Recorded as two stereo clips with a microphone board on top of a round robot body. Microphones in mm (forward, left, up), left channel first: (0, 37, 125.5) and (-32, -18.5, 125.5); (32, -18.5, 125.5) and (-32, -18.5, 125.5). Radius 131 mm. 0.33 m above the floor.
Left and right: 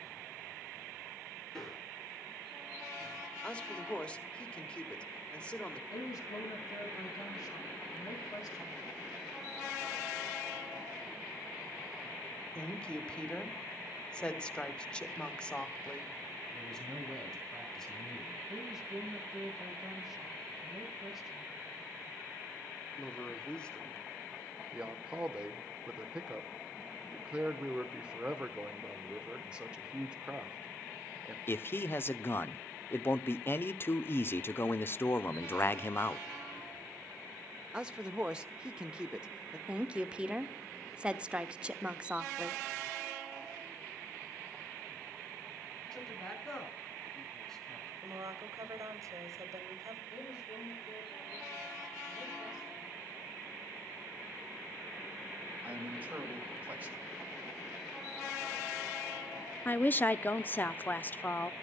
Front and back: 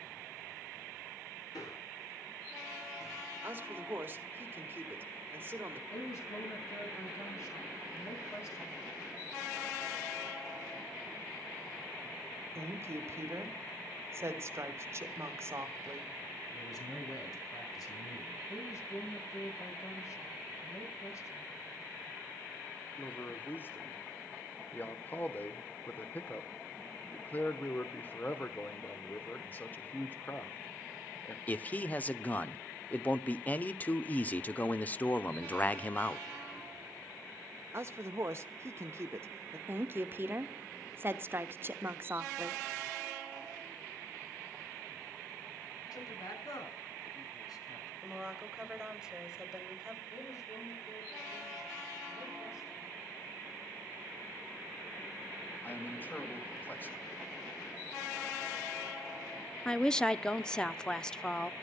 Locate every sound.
1.5 s a man speaking: 20° right, 9.5 m
3.4 s a man speaking: 130° left, 2 m
5.9 s a woman speaking: 40° left, 6.5 m
12.6 s a woman speaking: 135° left, 2 m
16.5 s a man speaking: 20° right, 4 m
18.5 s a woman speaking: 35° right, 6 m
23.0 s a man speaking: straight ahead, 1.7 m
24.7 s a man speaking: 50° right, 1.2 m
31.5 s a man speaking: 45° left, 1.0 m
37.7 s a man speaking: 170° left, 1.0 m
39.7 s a woman speaking: straight behind, 1.1 m
45.9 s a man speaking: 20° right, 5.5 m
48.0 s a woman speaking: 100° right, 2 m
50.1 s a woman speaking: 45° left, 8 m
55.6 s a man speaking: 60° right, 3 m
59.6 s a woman speaking: 65° left, 0.9 m